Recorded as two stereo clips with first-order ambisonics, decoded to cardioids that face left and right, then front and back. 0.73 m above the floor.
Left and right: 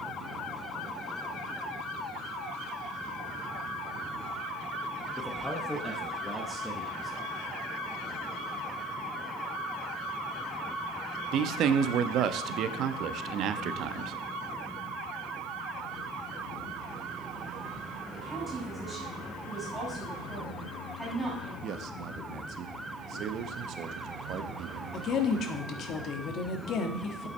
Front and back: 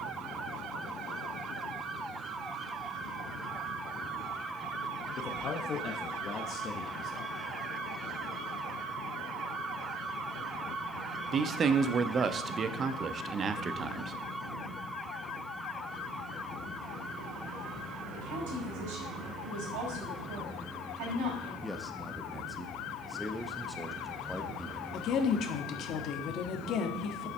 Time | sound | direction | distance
5.2 | a man speaking | 10° left | 1.0 m
11.3 | a man speaking | 125° right | 0.6 m
18.1 | a woman speaking | 170° right | 5.5 m
21.6 | a man speaking | 90° right | 0.7 m
24.9 | a woman speaking | 45° left | 1.2 m